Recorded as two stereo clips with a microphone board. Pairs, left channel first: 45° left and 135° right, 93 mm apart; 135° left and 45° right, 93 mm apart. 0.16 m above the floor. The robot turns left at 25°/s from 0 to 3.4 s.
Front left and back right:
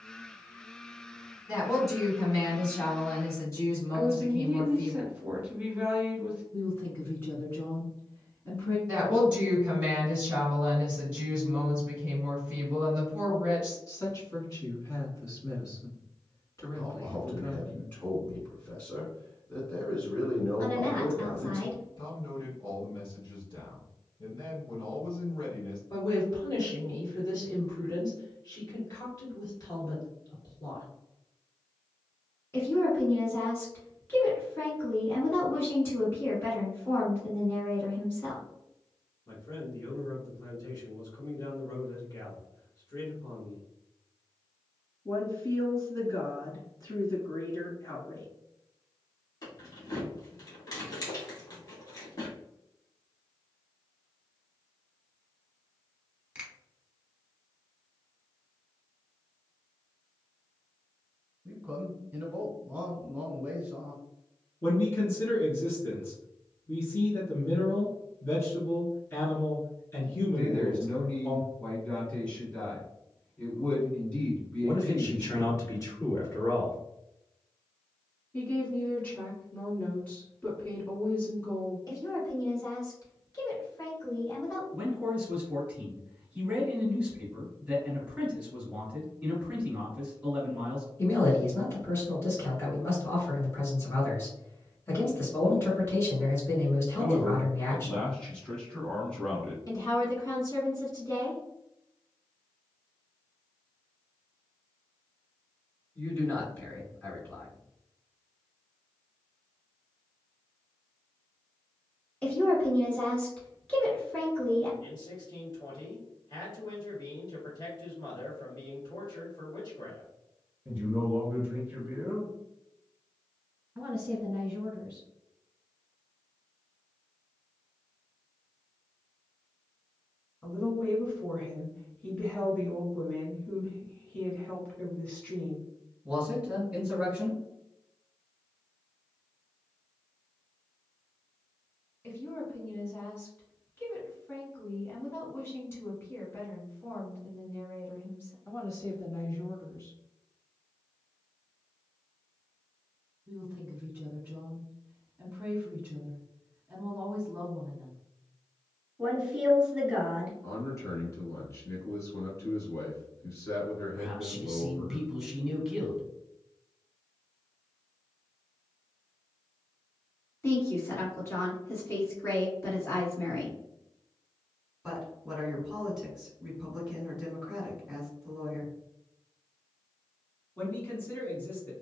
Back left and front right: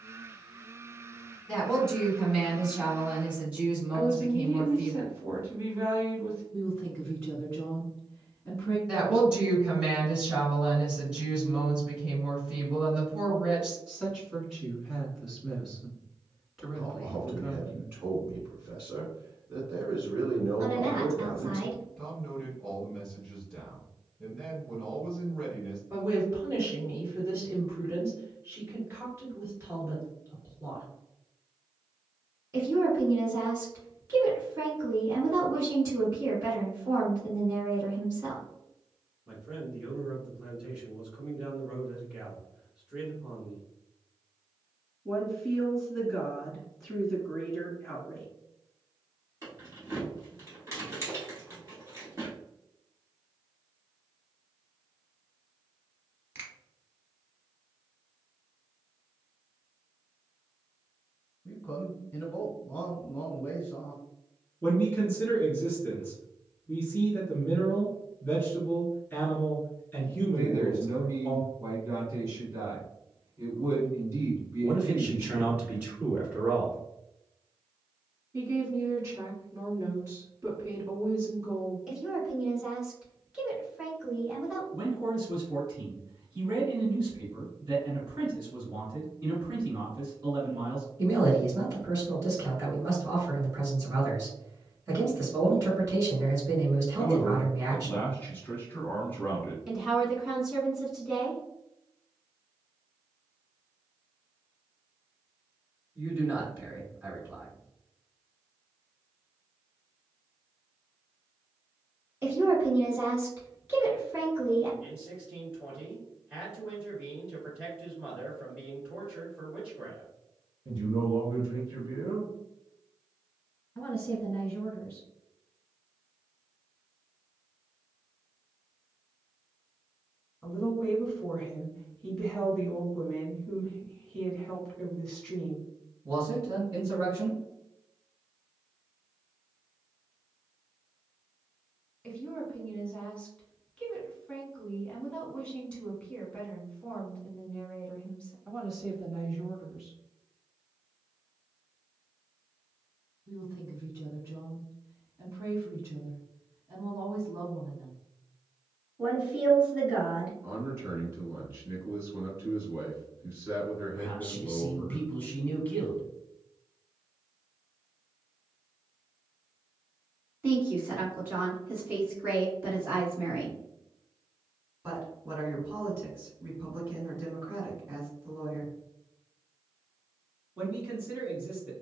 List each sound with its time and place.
1.5 s a woman speaking: 70° left, 1.7 m; by 4.9 s 20° left, 1.7 m
3.9 s a woman speaking: 80° right, 1.5 m
6.5 s a woman speaking: 80° left, 1.5 m
8.9 s a woman speaking: 95° right, 1.3 m
13.9 s a woman speaking: 40° left, 1.8 m
16.8 s a man speaking: 10° left, 1.6 m
20.6 s a woman speaking: 5° right, 1.9 m
22.0 s a man speaking: 50° left, 2.0 m
25.9 s a woman speaking: 15° left, 2.0 m
32.5 s a woman speaking: straight ahead, 1.6 m
39.3 s a man speaking: 30° left, 1.4 m
45.0 s a woman speaking: 50° left, 1.8 m
49.4 s keys jangling: 10° left, 1.4 m
56.4 s a finger snap: 75° right, 0.9 m
61.5 s a man speaking: 175° left, 1.1 m
64.6 s a man speaking: 75° left, 1.6 m
70.3 s a man speaking: 20° right, 1.6 m
74.6 s a man speaking: 20° left, 1.9 m
78.3 s a woman speaking: 10° right, 1.4 m
81.9 s a woman speaking: 35° left, 1.6 m
84.7 s a man speaking: 70° right, 1.2 m
91.0 s a man speaking: straight ahead, 1.8 m
97.0 s a man speaking: 110° left, 1.3 m
99.7 s a woman speaking: 40° left, 1.8 m
106.0 s a man speaking: 5° left, 1.9 m
112.2 s a woman speaking: 10° right, 1.6 m
114.8 s a man speaking: 30° left, 1.9 m
120.7 s a man speaking: 80° right, 1.7 m
123.8 s a woman speaking: 170° left, 1.4 m
130.4 s a woman speaking: 70° left, 1.1 m
136.1 s a man speaking: 70° right, 1.8 m
142.0 s a woman speaking: 70° left, 1.2 m
148.4 s a woman speaking: 40° left, 1.9 m
153.3 s a woman speaking: 75° right, 1.5 m
159.0 s a woman speaking: 85° right, 1.4 m
160.4 s a man speaking: 5° left, 1.6 m
164.0 s a man speaking: 150° left, 1.0 m
170.4 s a woman speaking: 10° left, 1.5 m
174.8 s a woman speaking: 55° right, 1.5 m
180.6 s a man speaking: 5° left, 1.2 m